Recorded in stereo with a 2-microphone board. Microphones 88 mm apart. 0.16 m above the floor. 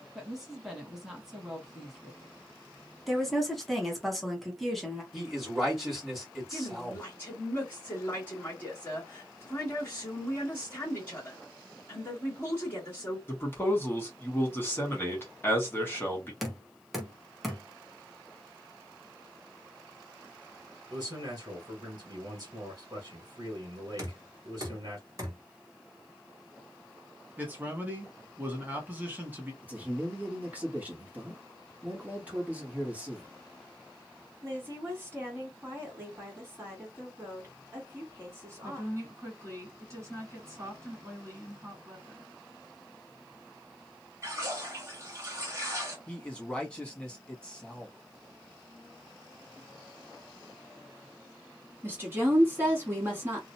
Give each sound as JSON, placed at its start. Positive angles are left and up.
{"t": 0.1, "sound": "a woman speaking", "side_deg": -5, "distance_m": 1.1}
{"t": 3.1, "sound": "a woman speaking", "side_deg": 0, "distance_m": 1.1}
{"t": 5.1, "sound": "a man speaking", "side_deg": 0, "distance_m": 1.8}
{"t": 6.5, "sound": "a woman speaking", "side_deg": 20, "distance_m": 1.7}
{"t": 13.3, "sound": "a man speaking", "side_deg": 25, "distance_m": 1.2}
{"t": 16.4, "sound": "knocking", "side_deg": 0, "distance_m": 0.9}
{"t": 20.9, "sound": "a man speaking", "side_deg": -45, "distance_m": 1.6}
{"t": 24.0, "sound": "knocking", "side_deg": -35, "distance_m": 1.7}
{"t": 27.4, "sound": "a man speaking", "side_deg": -20, "distance_m": 1.0}
{"t": 29.6, "sound": "a man speaking", "side_deg": -15, "distance_m": 1.2}
{"t": 34.4, "sound": "a woman speaking", "side_deg": -25, "distance_m": 1.5}
{"t": 38.6, "sound": "a woman speaking", "side_deg": -30, "distance_m": 2.0}
{"t": 44.2, "sound": "a splash", "side_deg": -35, "distance_m": 1.9}
{"t": 46.1, "sound": "a man speaking", "side_deg": 10, "distance_m": 1.0}
{"t": 51.8, "sound": "a woman speaking", "side_deg": -25, "distance_m": 1.4}